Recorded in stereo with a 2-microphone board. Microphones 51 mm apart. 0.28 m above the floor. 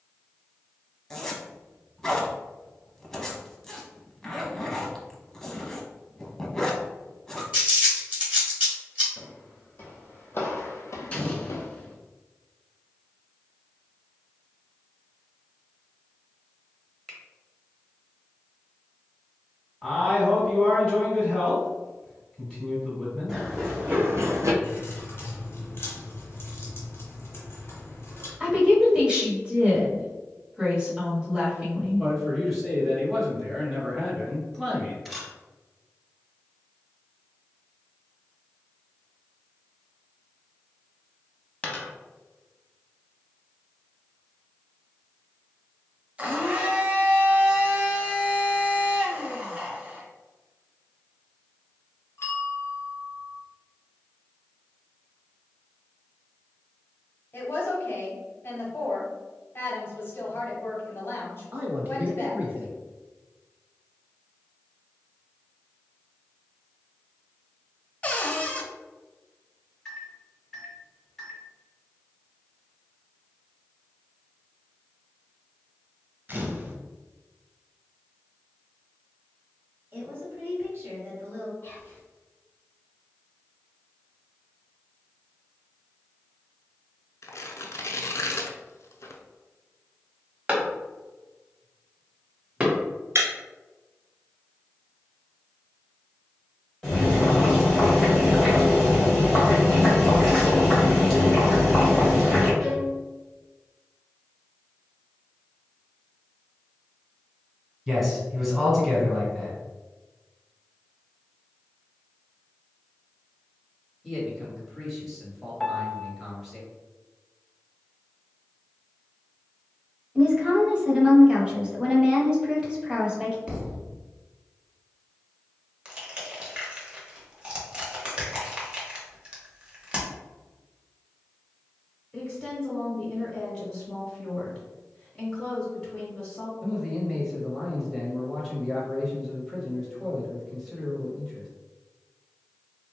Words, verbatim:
I hope you are enjoying good health, continued the woodman. I begin to think she did, Grace owned laughingly. But for you to say that he wasn't there and never had been, blimey. It was okay, and the four, Adams was still hard at work in the lounge, I want to went hear to bed. everything. It was a pretty picture that the little Yes, he was altogether like that. He had become capricious and fault-finding in conversation. It is commonly said among the gauchos that when a man has proved his prowess by It extends along the inner edge of a small fjord, enclosed between basalt. Some of the inmates of the lion's den were watching the operations of the prisoner's toilet with considerable interest.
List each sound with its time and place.
1.1 s a zipper: 10° left (ahead or behind), 0.7 m
7.5 s crumpling: 20° right (ahead or behind), 1.8 m
9.2 s footsteps: 25° left (ahead or behind), 1.3 m; by 11.7 s 50° left (ahead or behind), 0.6 m
11.1 s an explosion: 25° left (ahead or behind), 0.7 m
17.1 s a finger snap: 10° left (ahead or behind), 0.7 m
19.8 s a man speaking: 10° left (ahead or behind), 1.4 m
23.3 s running footsteps: 10° right (ahead or behind), 1.4 m; by 24.5 s 70° right (ahead or behind), 0.7 m
24.6 s keys jangling: 45° left (ahead or behind), 1.4 m
28.4 s a woman speaking: 15° right (ahead or behind), 1.1 m
32.0 s a man speaking: 5° left (ahead or behind), 1.3 m
35.0 s a camera shutter: 5° left (ahead or behind), 0.8 m
41.6 s a dropped coin: 25° left (ahead or behind), 0.7 m
46.2 s a blender: 25° right (ahead or behind), 0.7 m
52.2 s a bell: 55° left (ahead or behind), 0.9 m
57.3 s a woman speaking: 45° left (ahead or behind), 1.3 m
61.5 s a man speaking: 35° right (ahead or behind), 1.0 m
68.0 s a cupboard door: 25° left (ahead or behind), 0.5 m
69.8 s a microwave: centre (ahead or behind), 1.0 m
76.3 s a camera shutter: 40° right (ahead or behind), 0.6 m
79.9 s a woman speaking: 35° right (ahead or behind), 1.6 m
81.6 s whispering: 45° left (ahead or behind), 1.6 m
87.2 s tearing paper: 65° left (ahead or behind), 0.5 m
90.5 s a clap: 20° right (ahead or behind), 1.0 m
93.2 s breaking glass: 55° right (ahead or behind), 0.9 m
96.8 s boiling: centre (ahead or behind), 1.5 m
102.6 s a violin: 5° left (ahead or behind), 1.7 m
107.9 s a man speaking: 10° right (ahead or behind), 1.7 m
114.0 s a man speaking: 5° right (ahead or behind), 1.4 m
115.6 s a piano: 10° left (ahead or behind), 0.5 m
120.2 s a woman speaking: 15° right (ahead or behind), 0.9 m
123.5 s a thud: 20° right (ahead or behind), 0.9 m
125.8 s crushing: 20° right (ahead or behind), 0.9 m
132.1 s a woman speaking: 10° left (ahead or behind), 1.0 m
136.6 s a man speaking: centre (ahead or behind), 1.1 m